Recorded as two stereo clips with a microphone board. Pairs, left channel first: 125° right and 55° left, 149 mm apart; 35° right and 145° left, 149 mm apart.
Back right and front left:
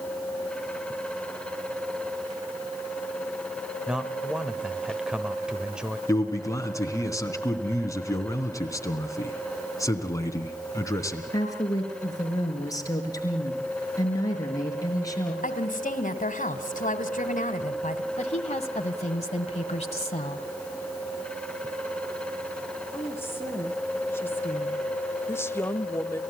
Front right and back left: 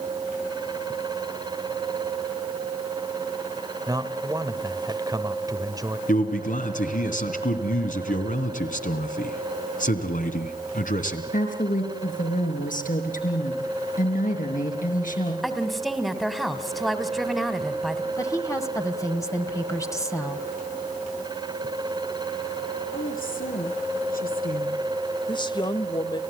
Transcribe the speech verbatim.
Not one of them had come up to enjoy. You will be glad to hear such good news of your relatives, Dorothy, said the lady, addressing. Half the width of the room was still between them, and neither made any show. I've been staying at their house till I was driven out of it by the... But he has other things than papers to sell. Oh, sir, she stammered. This young woman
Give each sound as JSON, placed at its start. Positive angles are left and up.
{"t": 3.9, "sound": "a man speaking", "azimuth_deg": 130, "distance_m": 1.3}
{"t": 6.1, "sound": "a man speaking", "azimuth_deg": -55, "distance_m": 2.5}
{"t": 11.3, "sound": "a woman speaking", "azimuth_deg": -60, "distance_m": 5.0}
{"t": 15.4, "sound": "a woman speaking", "azimuth_deg": -125, "distance_m": 2.0}
{"t": 18.2, "sound": "a woman speaking", "azimuth_deg": -100, "distance_m": 1.5}
{"t": 22.9, "sound": "a woman speaking", "azimuth_deg": -50, "distance_m": 4.0}
{"t": 25.3, "sound": "a woman speaking", "azimuth_deg": -65, "distance_m": 0.9}